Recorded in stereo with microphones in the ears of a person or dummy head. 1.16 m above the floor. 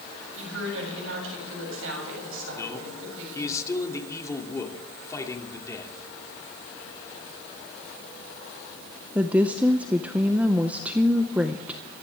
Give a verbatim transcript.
You heard of the anarchy who is now in his side? No, he is still in the evil wood, fighting the dead. The distance between them was too great.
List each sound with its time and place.
0.4 s a woman speaking: 75° right (ahead or behind), 7 m
2.5 s a man speaking: 20° left (ahead or behind), 2.5 m
9.2 s a woman speaking: 10° right (ahead or behind), 0.5 m